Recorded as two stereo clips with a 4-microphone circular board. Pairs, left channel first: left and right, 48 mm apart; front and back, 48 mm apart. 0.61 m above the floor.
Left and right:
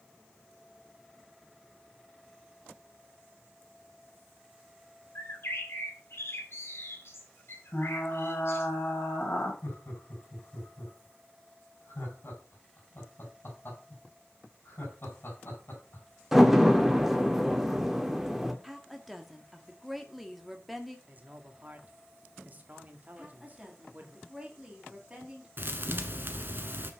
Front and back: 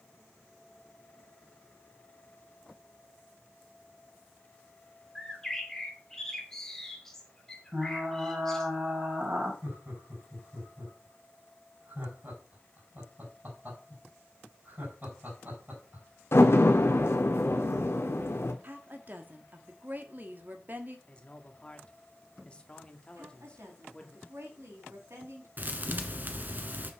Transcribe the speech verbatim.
Ah. Half a dozen of the great leaves were bending. His noble heart, his strong intelligence. Half a dozen would of the great leaves were bending.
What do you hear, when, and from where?
5.2 s a bird: 80° left, 2.5 m
7.7 s frying: 135° left, 4 m
9.6 s laughter: 135° left, 5 m
16.3 s a door slam: 5° right, 1.4 m
18.6 s a woman speaking: straight behind, 1.4 m
21.1 s a man speaking: 55° right, 1.5 m
23.2 s a woman speaking: 165° right, 4 m
25.6 s a thud: 130° right, 1.4 m